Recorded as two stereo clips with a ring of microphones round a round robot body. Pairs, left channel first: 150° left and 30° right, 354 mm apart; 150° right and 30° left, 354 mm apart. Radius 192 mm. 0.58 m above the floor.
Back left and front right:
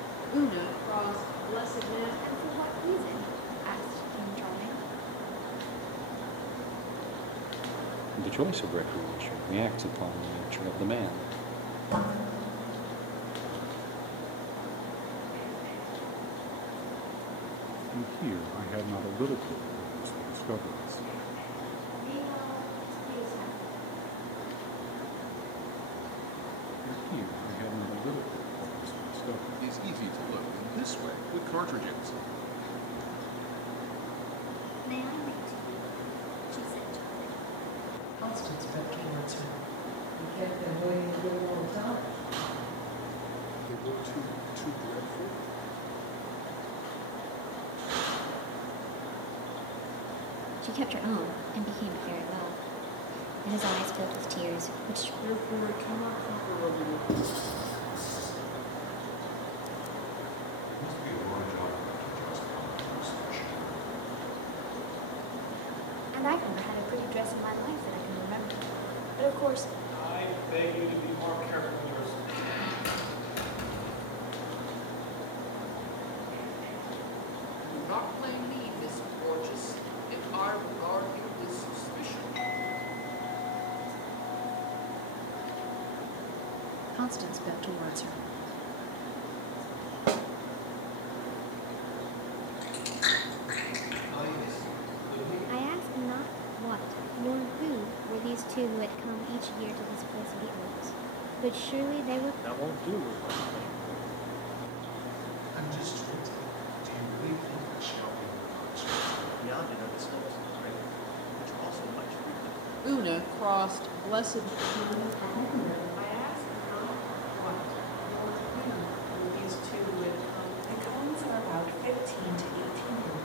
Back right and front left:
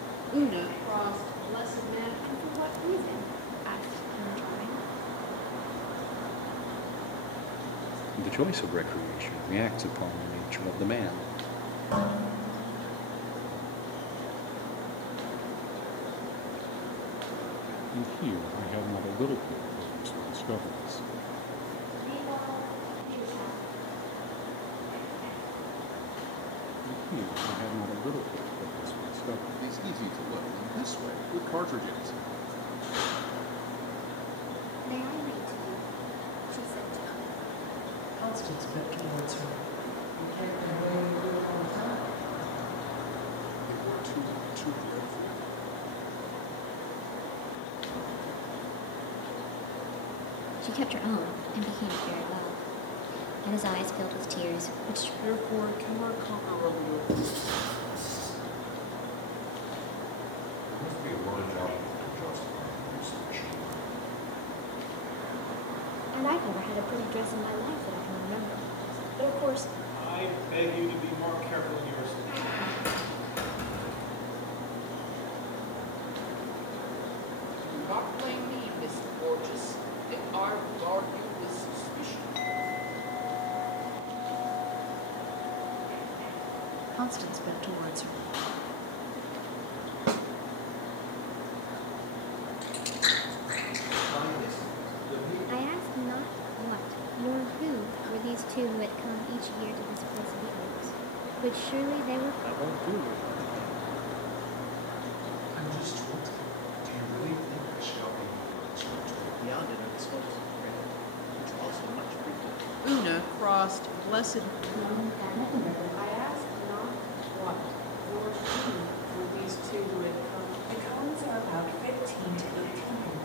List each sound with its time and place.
0.3 s a woman speaking: 105° left, 1.0 m; by 2.1 s 75° left, 2 m
2.2 s a woman speaking: 10° right, 1.5 m
8.2 s a man speaking: 95° right, 0.9 m
11.9 s dishes clattering: 35° left, 8.5 m
17.9 s a man speaking: 105° right, 0.6 m
22.0 s a woman speaking: 40° left, 7.5 m
26.8 s a man speaking: 135° left, 1.0 m
29.6 s a man speaking: 45° right, 1.0 m
34.9 s a woman speaking: 110° left, 2.5 m
38.2 s a woman speaking: 150° left, 7.5 m
40.2 s a woman speaking: 40° left, 5 m
43.7 s a man speaking: 150° right, 1.5 m
50.6 s a woman speaking: 90° right, 1.5 m
55.2 s a man speaking: 155° right, 1.8 m
57.1 s writing: 90° left, 4 m
60.7 s a man speaking: 125° left, 5 m
66.1 s a woman speaking: 45° right, 1.8 m
69.9 s a man speaking: 140° left, 7.5 m
72.2 s a squeak: 125° left, 4 m
77.6 s a woman speaking: 100° left, 2.5 m
82.3 s a clink: 165° right, 3.5 m
86.9 s a woman speaking: 10° left, 1.4 m
90.1 s a snare drum: 20° right, 1.0 m
92.6 s chewing: 140° left, 4.5 m
94.1 s a man speaking: 135° left, 5.5 m
95.5 s a woman speaking: 5° left, 0.6 m
102.4 s a man speaking: 65° left, 0.8 m
105.5 s a man speaking: 20° right, 6.5 m
109.4 s a man speaking: 150° left, 1.5 m
112.8 s a woman speaking: 105° right, 1.1 m
114.6 s a woman speaking: 95° left, 3 m
116.0 s a woman speaking: 110° left, 4 m
120.6 s a woman speaking: 5° left, 4 m